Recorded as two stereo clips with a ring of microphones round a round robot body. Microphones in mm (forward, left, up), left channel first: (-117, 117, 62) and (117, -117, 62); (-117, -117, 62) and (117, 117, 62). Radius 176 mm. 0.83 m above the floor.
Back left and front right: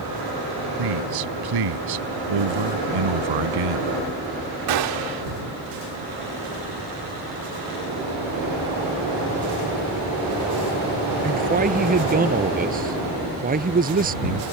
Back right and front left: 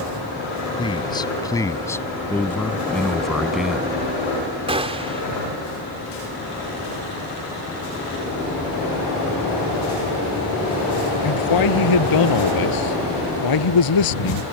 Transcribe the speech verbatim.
Please, please, over and over again. And why he had done all this, why he was listening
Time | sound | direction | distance
0.8 | a man speaking | 60° right | ?
4.7 | a gunshot | 30° right | ?
11.2 | a man speaking | 110° right | ?